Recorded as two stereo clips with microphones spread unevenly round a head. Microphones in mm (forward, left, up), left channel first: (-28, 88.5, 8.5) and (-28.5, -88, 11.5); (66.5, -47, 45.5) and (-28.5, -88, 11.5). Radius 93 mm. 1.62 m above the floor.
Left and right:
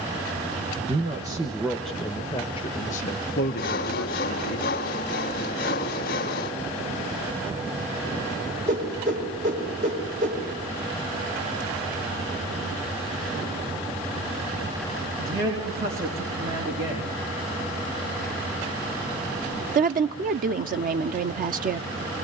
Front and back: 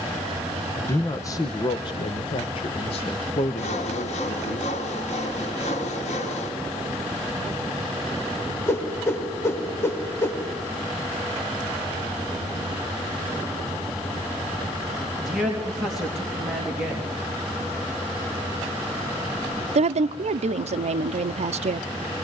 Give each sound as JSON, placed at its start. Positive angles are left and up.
{"t": 0.8, "sound": "a man speaking", "azimuth_deg": -30, "distance_m": 1.1}
{"t": 3.6, "sound": "sawing", "azimuth_deg": 45, "distance_m": 2.0}
{"t": 8.7, "sound": "a whoosh", "azimuth_deg": -40, "distance_m": 4.5}
{"t": 15.2, "sound": "a man speaking", "azimuth_deg": -70, "distance_m": 4.0}
{"t": 19.8, "sound": "a woman speaking", "azimuth_deg": -135, "distance_m": 0.7}